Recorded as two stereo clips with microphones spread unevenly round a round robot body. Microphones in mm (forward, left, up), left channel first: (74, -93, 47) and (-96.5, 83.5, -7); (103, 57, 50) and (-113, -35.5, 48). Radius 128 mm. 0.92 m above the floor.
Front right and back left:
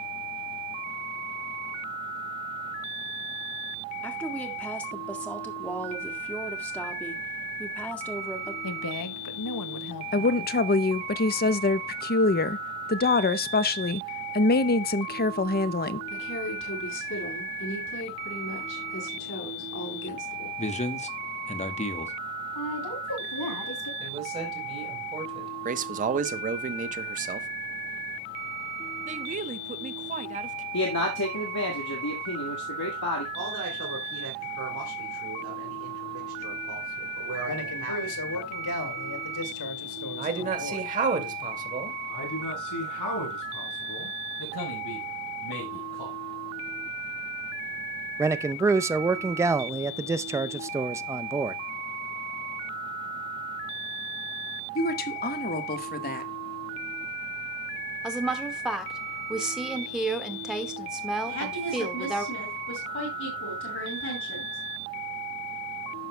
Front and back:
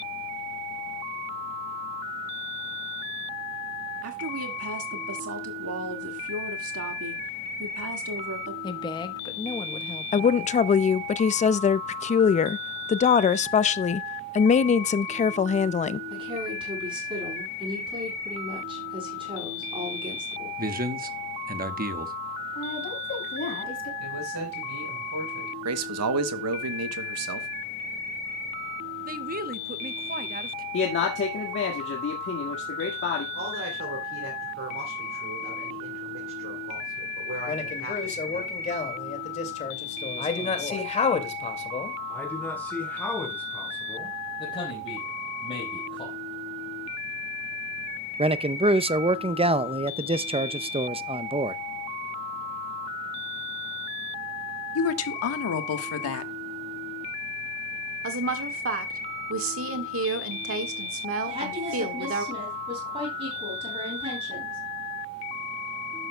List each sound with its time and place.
4.0 s a woman speaking: 135° right, 1.8 m
8.6 s a woman speaking: 50° right, 1.1 m
10.1 s a woman speaking: 5° right, 0.6 m
16.1 s a woman speaking: 85° right, 7 m
20.6 s a man speaking: 115° right, 1.0 m
22.6 s a woman speaking: 30° right, 6 m
24.0 s a man speaking: 160° right, 5 m
25.6 s a man speaking: 170° right, 1.0 m
29.1 s a woman speaking: 165° left, 0.9 m
30.7 s a man speaking: 20° right, 1.7 m
33.4 s a man speaking: 165° left, 3 m
37.5 s a man speaking: 35° right, 2.5 m
40.2 s a man speaking: 85° left, 2 m
42.1 s a man speaking: 60° right, 5.5 m
44.4 s a man speaking: 45° right, 5 m
48.2 s a man speaking: 170° left, 0.5 m
54.8 s a woman speaking: 10° left, 1.4 m
58.0 s a woman speaking: 145° right, 1.5 m
61.3 s a woman speaking: 90° right, 7.5 m